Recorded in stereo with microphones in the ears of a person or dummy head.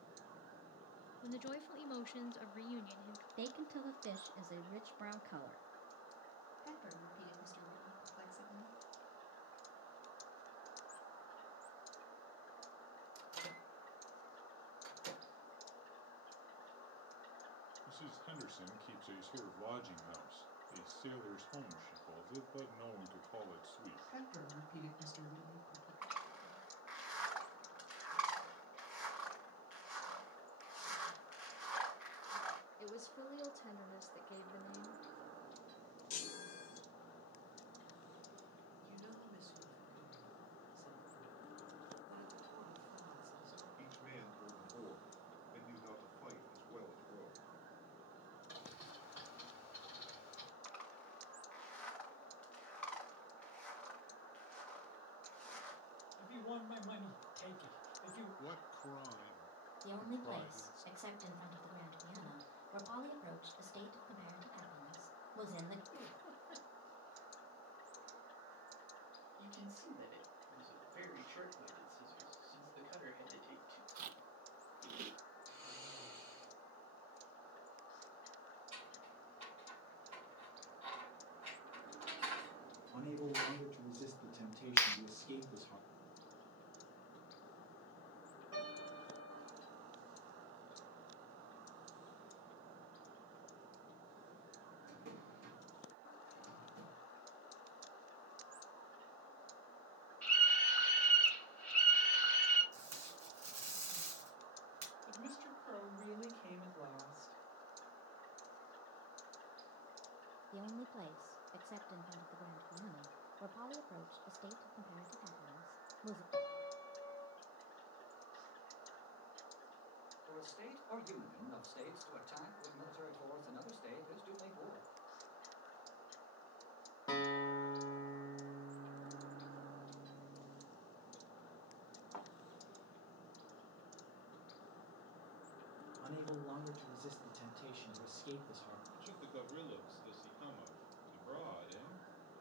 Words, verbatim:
When the joyful emotions of reunion have... Bake until the fish is a rich brown color. Pepper, repeated Mister Whitney perplexedly. Missus Henderson keeps a sort of lodging house. A sailor's home, she calls it, but no one could call it sweet. Pepper, repeated Mister Whitney perplexedly. It was filial tenderness that gave the name. You know, Miss Whitney, said the Whitney, that the heart of France is... Each man heard the war and knew how to fight as well as row. If you want my money, take it. If you... What crime? The only place, except in front of the grand piano, where Polly approached a state of apparent happiness, was in the... You can see that it was a very short-bladed scissors, since the cutter had to take two. Unable longer to resist the temptation to escape his heart. The only place, except in front of the grand piano, where Polly approached a state of comparative happiness, was it? For a state or union of states to attack with military force another state is to make war. Unable longer to resist the temptation to escape his heart. Which of the gorillas does he come of? The broad, eh?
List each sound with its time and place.
1.2 s a woman speaking: 50° left (ahead or behind), 0.6 m
3.4 s a woman speaking: 60° right (ahead or behind), 0.5 m
6.6 s a woman speaking: 15° left (ahead or behind), 3 m
13.2 s a microwave: 80° right, 1.3 m
17.9 s a man speaking: 15° right (ahead or behind), 1.1 m
24.1 s a woman speaking: 15° left (ahead or behind), 3 m
26.0 s a zipper: 5° right (ahead or behind), 5.5 m
32.8 s a woman speaking: 15° left (ahead or behind), 1.0 m
36.1 s a chime: 40° left (ahead or behind), 0.5 m
38.8 s a woman speaking: 70° right (ahead or behind), 1.8 m
43.8 s a man speaking: centre (ahead or behind), 3.5 m
48.5 s a bird: 10° right (ahead or behind), 4.5 m
50.6 s a zipper: 10° left (ahead or behind), 1.4 m
56.2 s a man speaking: 65° left (ahead or behind), 2.5 m
58.4 s a man speaking: 25° left (ahead or behind), 0.5 m
59.8 s a woman speaking: 15° right (ahead or behind), 2.5 m
65.9 s a giggle: 10° left (ahead or behind), 1.3 m
69.4 s a man speaking: 55° right (ahead or behind), 3 m
73.9 s chewing: 50° right (ahead or behind), 0.9 m
75.5 s snoring: 15° left (ahead or behind), 2.5 m
78.7 s scissors: 30° right (ahead or behind), 5 m
82.9 s a man speaking: 45° right (ahead or behind), 5.5 m
84.8 s a clap: 15° left (ahead or behind), 0.6 m
88.5 s a piano: 25° right (ahead or behind), 5 m
94.8 s a drawer: 50° right (ahead or behind), 1.5 m
100.2 s a scream: 10° left (ahead or behind), 2.5 m
102.7 s tape being pulled: 55° right (ahead or behind), 3 m
105.1 s a woman speaking: 10° right (ahead or behind), 5.5 m
110.5 s a woman speaking: 15° right (ahead or behind), 0.5 m
116.3 s a piano: 20° left (ahead or behind), 0.5 m
120.3 s a man speaking: 5° right (ahead or behind), 4 m
127.1 s a guitar: 20° left (ahead or behind), 1.3 m
132.1 s a thud: centre (ahead or behind), 2.5 m
136.0 s a man speaking: 20° right (ahead or behind), 1.8 m
138.9 s a man speaking: 40° right (ahead or behind), 2.5 m